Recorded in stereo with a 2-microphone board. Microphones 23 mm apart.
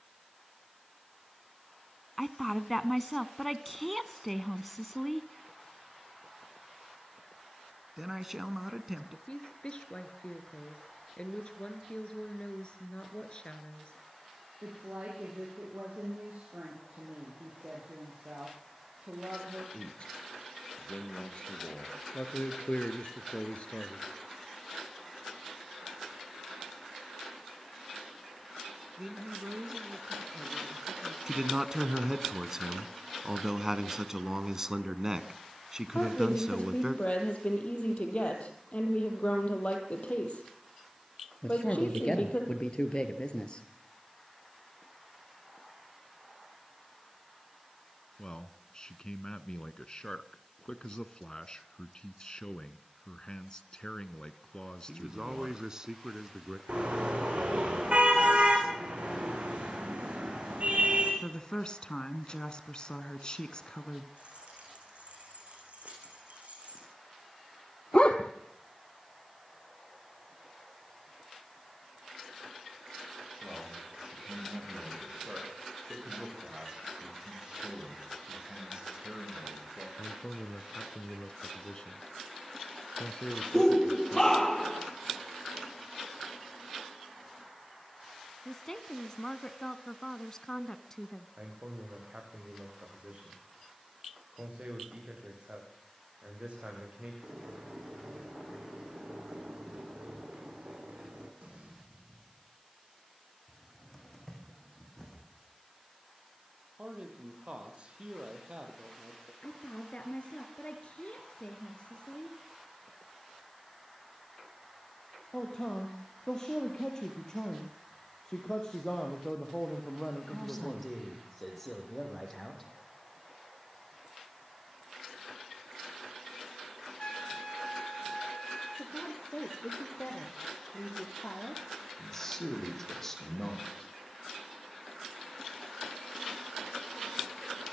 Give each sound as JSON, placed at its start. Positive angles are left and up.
{"t": 2.2, "sound": "a woman speaking", "side_deg": 5, "distance_m": 1.0}
{"t": 8.0, "sound": "a man speaking", "side_deg": -15, "distance_m": 1.2}
{"t": 9.3, "sound": "a woman speaking", "side_deg": 45, "distance_m": 2.5}
{"t": 14.6, "sound": "a woman speaking", "side_deg": -70, "distance_m": 6.5}
{"t": 19.7, "sound": "a man speaking", "side_deg": 45, "distance_m": 3.5}
{"t": 22.1, "sound": "a man speaking", "side_deg": 60, "distance_m": 2.5}
{"t": 29.0, "sound": "a woman speaking", "side_deg": -25, "distance_m": 1.6}
{"t": 31.3, "sound": "a man speaking", "side_deg": -25, "distance_m": 1.1}
{"t": 36.0, "sound": "a woman speaking", "side_deg": 55, "distance_m": 5.0}
{"t": 41.4, "sound": "a man speaking", "side_deg": 45, "distance_m": 3.5}
{"t": 48.2, "sound": "a man speaking", "side_deg": 30, "distance_m": 1.2}
{"t": 54.9, "sound": "a man speaking", "side_deg": -30, "distance_m": 1.3}
{"t": 56.7, "sound": "a car horn", "side_deg": -50, "distance_m": 6.0}
{"t": 61.2, "sound": "a woman speaking", "side_deg": 35, "distance_m": 1.4}
{"t": 64.2, "sound": "keys jangling", "side_deg": -55, "distance_m": 6.5}
{"t": 67.9, "sound": "a dog barking", "side_deg": 50, "distance_m": 1.4}
{"t": 73.4, "sound": "a man speaking", "side_deg": -35, "distance_m": 8.5}
{"t": 80.0, "sound": "a man speaking", "side_deg": 40, "distance_m": 1.7}
{"t": 83.5, "sound": "a shout", "side_deg": 20, "distance_m": 4.5}
{"t": 88.5, "sound": "a woman speaking", "side_deg": 20, "distance_m": 1.0}
{"t": 91.4, "sound": "a man speaking", "side_deg": -50, "distance_m": 9.5}
{"t": 97.2, "sound": "boiling", "side_deg": -50, "distance_m": 6.5}
{"t": 101.4, "sound": "an explosion", "side_deg": -60, "distance_m": 9.5}
{"t": 103.5, "sound": "a cupboard door", "side_deg": 15, "distance_m": 6.0}
{"t": 106.8, "sound": "a man speaking", "side_deg": -45, "distance_m": 5.5}
{"t": 109.4, "sound": "a woman speaking", "side_deg": 50, "distance_m": 3.0}
{"t": 115.3, "sound": "a man speaking", "side_deg": 25, "distance_m": 3.5}
{"t": 120.3, "sound": "a man speaking", "side_deg": 10, "distance_m": 6.5}
{"t": 127.0, "sound": "a trumpet", "side_deg": 40, "distance_m": 7.5}
{"t": 128.8, "sound": "a woman speaking", "side_deg": 70, "distance_m": 4.0}
{"t": 132.0, "sound": "a man speaking", "side_deg": 15, "distance_m": 5.5}